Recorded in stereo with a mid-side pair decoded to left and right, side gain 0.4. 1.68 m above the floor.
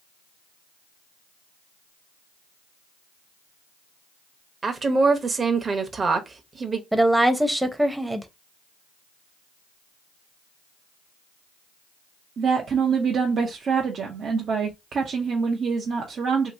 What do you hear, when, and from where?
4.6 s a woman speaking: 40° right, 1.0 m
6.9 s a woman speaking: 10° right, 0.7 m
12.4 s a woman speaking: 60° right, 0.7 m